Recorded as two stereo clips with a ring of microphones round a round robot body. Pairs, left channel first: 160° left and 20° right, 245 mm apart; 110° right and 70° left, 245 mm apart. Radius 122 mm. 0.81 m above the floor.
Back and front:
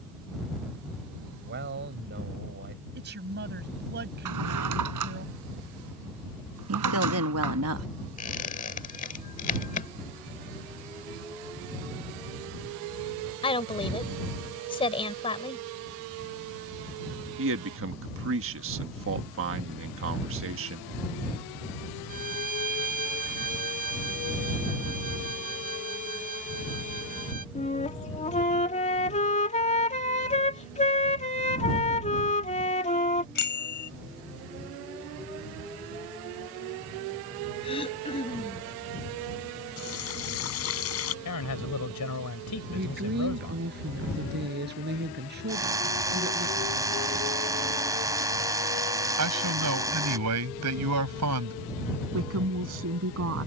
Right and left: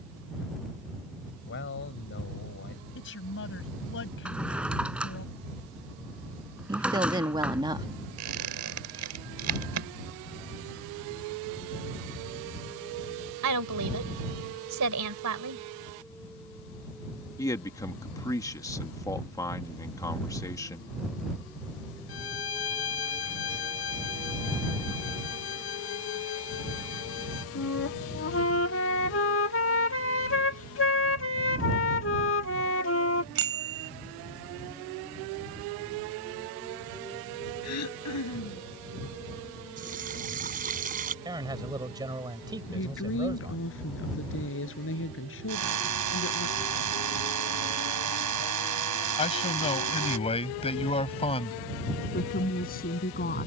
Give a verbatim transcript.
Well, no. What? It's your mother's blood count, girl. You filled in well enough. I don't believe it, said Anne flatly. He had become capricious and fault-finding in conversation. Karen has a little general antique business. They dreamed often of the days when they had been children, and it was... I shall know, anyway, that you are fond. Wickham will soon be gone.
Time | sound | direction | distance
1.5 | a man speaking | 70° right | ?
3.0 | a woman speaking | 70° right | ?
4.2 | a drawer | 20° right | ?
6.7 | a woman speaking | 5° right | ?
8.2 | a squeak | 100° left | ?
13.4 | a woman speaking | 90° left | ?
17.4 | a man speaking | 40° right | ?
22.1 | a violin | 80° right | ?
27.6 | a flute | 145° right | ?
33.4 | a bicycle bell | 110° left | ?
37.6 | throat clearing | 135° right | ?
39.8 | a running tap | 125° left | ?
41.2 | a man speaking | 140° left | ?
42.7 | a woman speaking | 70° right | ?
45.5 | a drill | 55° left | ?
49.2 | a man speaking | 45° right | ?
52.1 | a woman speaking | 60° right | ?